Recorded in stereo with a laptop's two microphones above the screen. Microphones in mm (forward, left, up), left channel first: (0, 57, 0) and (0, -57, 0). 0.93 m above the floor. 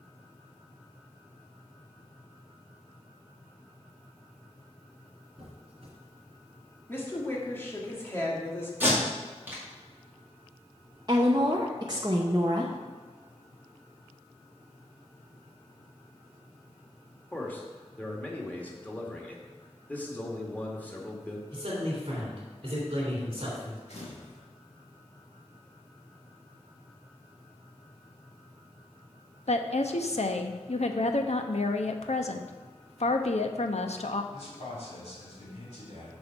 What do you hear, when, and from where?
5.4 s a squeak: 55° right (ahead or behind), 3 m
6.9 s a woman speaking: 20° left (ahead or behind), 1.5 m
8.8 s tape being pulled: 15° right (ahead or behind), 2 m
11.1 s a woman speaking: 35° right (ahead or behind), 0.6 m
17.3 s a man speaking: 15° left (ahead or behind), 2 m
21.5 s a man speaking: 55° right (ahead or behind), 3 m
23.9 s a camera shutter: 80° left, 3 m
29.5 s a woman speaking: 70° left (ahead or behind), 0.8 m
34.3 s a man speaking: 70° left (ahead or behind), 3 m